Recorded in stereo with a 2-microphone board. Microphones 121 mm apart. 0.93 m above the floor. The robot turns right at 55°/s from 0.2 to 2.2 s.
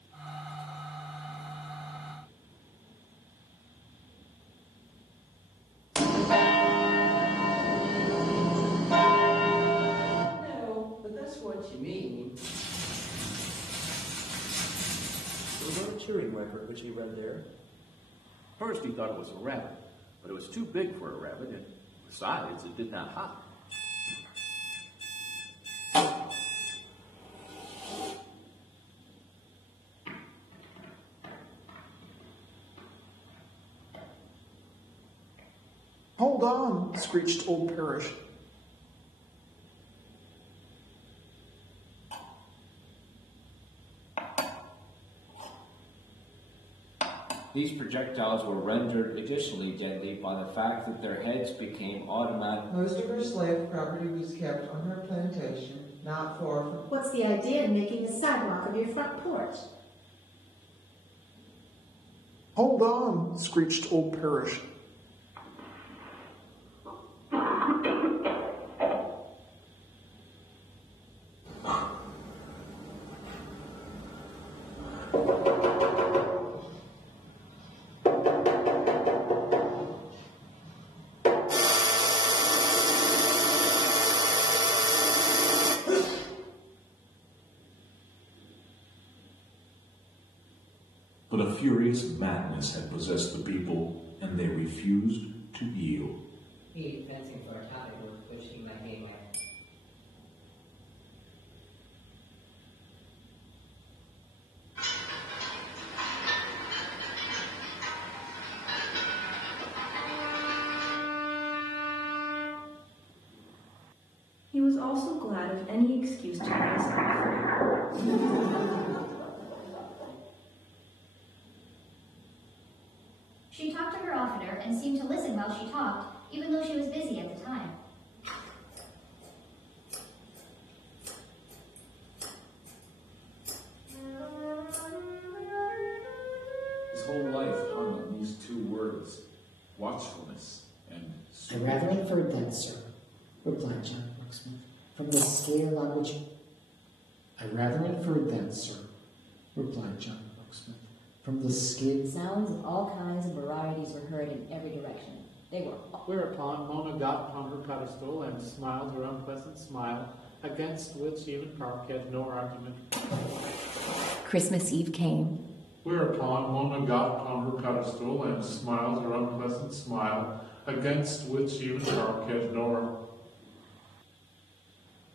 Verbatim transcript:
Cheering record which he read there. First he thought it was a rabbit, but it was too big for a rabbit, and besides, it did not hop. Hold on, screeched old Parrish. These projectiles were rendered additionally deadly by the fact that their heads became automatic. Most of her slave property was kept on her plantation, not far from... What's the idea of making a sidewalk of your front porch? Hold on, screeched old Parrish. But a furious madness had possessed the people, and they refused to yield. He needed fencing for a topic with which he might gain weight. He was also glad of any excuse to let himself free. She talked to her oftener and seemed to listen while she talked, even though she was busy at the time. His whole life hung on these two words, watchfulness and strength. I rather inferred that, sir, replied John Brooksmith, from the scale on which... I rather inferred that, sir, replied John Brooksmith. From the scale... Sounds of all kinds and varieties were heard in every direction. They were... Whereupon Mona got upon her pedestal and smiled her unpleasant smile, against which even Park had no argument. Christmas Eve came. Whereupon Mona got upon her pedestal and smiled her unpleasant smile, against which even Park had no argument.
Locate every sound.
6.0 s a bell: 5° left (ahead or behind), 2 m
10.3 s a woman speaking: 5° right (ahead or behind), 1.9 m
12.4 s crumpling: 5° left (ahead or behind), 3 m
15.6 s a man speaking: 45° right (ahead or behind), 0.8 m
18.6 s a man speaking: 20° right (ahead or behind), 0.6 m
23.7 s an alarm clock: 65° left (ahead or behind), 1.9 m
25.9 s a thud: 15° left (ahead or behind), 3.5 m
30.1 s typing on a keyboard: 75° left (ahead or behind), 1.7 m
36.2 s a woman speaking: 25° right (ahead or behind), 0.8 m
42.1 s cutlery clinking: 80° left, 0.7 m
47.5 s a man speaking: 45° left (ahead or behind), 1.0 m
52.7 s a woman speaking: 10° left (ahead or behind), 3 m
56.9 s a woman speaking: 65° left (ahead or behind), 1.5 m
62.6 s a woman speaking: 20° right (ahead or behind), 0.6 m
65.4 s a cough: 15° right (ahead or behind), 2.0 m
71.5 s breathing: 45° left (ahead or behind), 2.0 m
75.1 s knocking: 80° left, 1.5 m
81.5 s a drill: 35° right (ahead or behind), 0.6 m
85.9 s a sneeze: 35° left (ahead or behind), 0.7 m
91.3 s a man speaking: 50° left (ahead or behind), 1.3 m
96.7 s a man speaking: 75° left (ahead or behind), 3.5 m
99.3 s a bell: 10° right (ahead or behind), 2 m
104.8 s a chime: 20° left (ahead or behind), 3.5 m
110.0 s a trumpet: 40° left (ahead or behind), 1.7 m
114.5 s a woman speaking: 10° left (ahead or behind), 1.9 m
116.4 s boiling: 45° left (ahead or behind), 1.6 m
117.9 s laughter: 30° left (ahead or behind), 1.7 m
123.5 s a woman speaking: 5° right (ahead or behind), 2.5 m
128.2 s scissors: 75° left (ahead or behind), 3.5 m
133.9 s a flute: 5° left (ahead or behind), 2 m
136.9 s a man speaking: 20° left (ahead or behind), 2 m
141.5 s a man speaking: 50° left (ahead or behind), 1.5 m
145.1 s a dropped coin: 25° right (ahead or behind), 0.9 m
147.4 s a man speaking: 45° right (ahead or behind), 0.9 m
152.1 s a woman speaking: 50° left (ahead or behind), 0.6 m
156.1 s a man speaking: 30° right (ahead or behind), 0.8 m
162.9 s a splash: 60° left (ahead or behind), 0.9 m
164.2 s a woman speaking: 5° left (ahead or behind), 0.6 m
165.8 s a man speaking: 5° left (ahead or behind), 1.9 m
171.8 s a microwave: 80° left, 2 m